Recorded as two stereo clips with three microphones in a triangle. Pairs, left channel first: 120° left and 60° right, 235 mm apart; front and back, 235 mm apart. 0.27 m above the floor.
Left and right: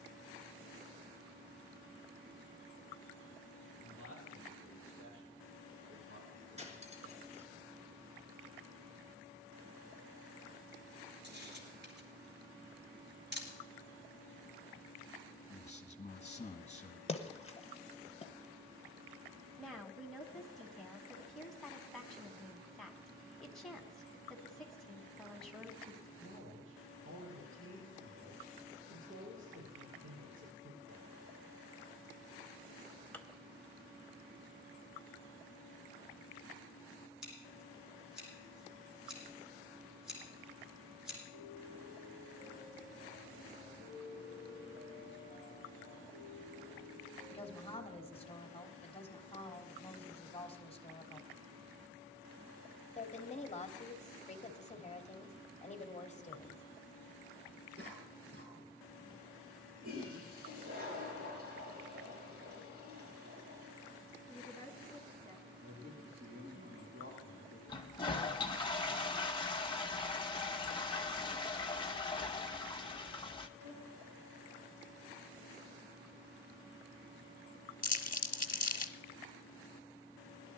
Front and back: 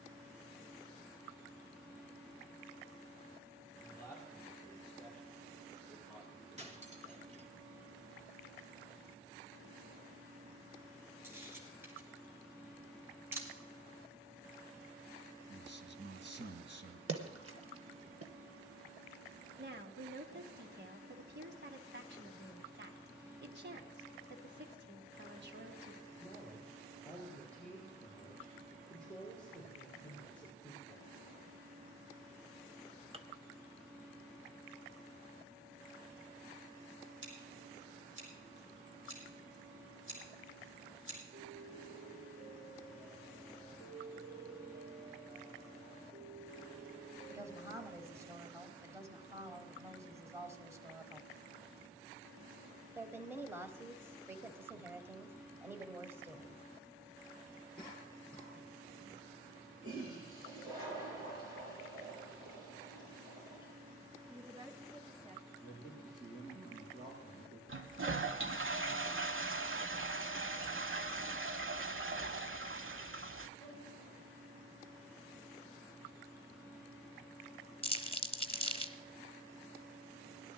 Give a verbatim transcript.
Now, we note this detail for the pure satisfaction of him that it chanced that the sixteenth fell on shorter feet. Knowledge, all of the tape knowledge, controls the continuance of feedback. Because Muhammad is historical, it does not follow that Moses is also historical. There have been many lawsuits, frequent disinheritings, and even worse doings. He was about to take a step.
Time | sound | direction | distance
3.8 | a man speaking | 75° right | 8.5 m
6.6 | cutlery clinking | 120° right | 1.7 m
11.2 | a camera shutter | 100° right | 2.5 m
15.5 | a man speaking | 170° left | 1.5 m
17.1 | a splash | straight behind | 1.2 m
19.6 | a woman speaking | 150° right | 1.5 m
26.2 | a man speaking | 85° right | 4.5 m
33.1 | dishes clattering | 170° right | 0.6 m
37.2 | scissors | 150° right | 4 m
41.3 | a piano | 110° right | 6 m
47.3 | a woman speaking | 120° left | 1.3 m
53.0 | a woman speaking | 110° left | 1.0 m
57.8 | a cough | 70° right | 6 m
59.8 | a toilet flushing | 105° right | 6.5 m
64.3 | a woman speaking | 120° right | 2 m
65.6 | a man speaking | 110° right | 7.5 m
67.7 | a toilet flushing | 175° right | 0.8 m
73.6 | a violin | 75° right | 7.5 m
77.8 | crumpling | 65° left | 0.9 m